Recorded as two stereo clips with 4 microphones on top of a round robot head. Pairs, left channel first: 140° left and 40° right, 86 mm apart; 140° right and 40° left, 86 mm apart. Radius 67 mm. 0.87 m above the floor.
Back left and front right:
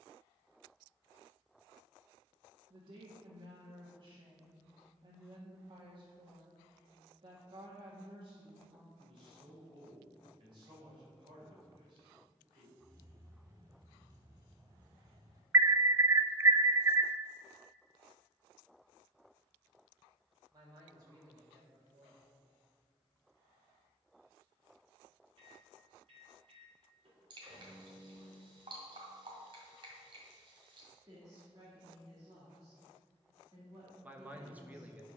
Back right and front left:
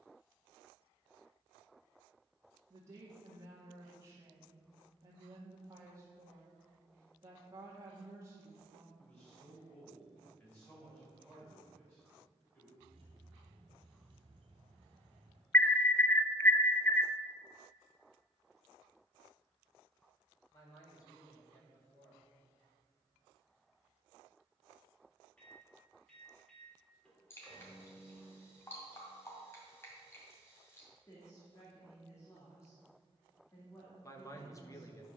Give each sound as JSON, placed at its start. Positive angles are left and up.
{"t": 2.7, "sound": "a woman speaking", "azimuth_deg": -20, "distance_m": 1.9}
{"t": 9.0, "sound": "a man speaking", "azimuth_deg": -80, "distance_m": 4.0}
{"t": 12.8, "sound": "keys jangling", "azimuth_deg": 10, "distance_m": 2.5}
{"t": 15.5, "sound": "an alarm", "azimuth_deg": -85, "distance_m": 0.6}
{"t": 20.5, "sound": "a man speaking", "azimuth_deg": -90, "distance_m": 4.0}
{"t": 25.4, "sound": "a microwave", "azimuth_deg": -65, "distance_m": 3.0}
{"t": 27.3, "sound": "dripping", "azimuth_deg": -80, "distance_m": 2.0}
{"t": 31.1, "sound": "a woman speaking", "azimuth_deg": -90, "distance_m": 2.5}
{"t": 34.0, "sound": "a man speaking", "azimuth_deg": -105, "distance_m": 1.3}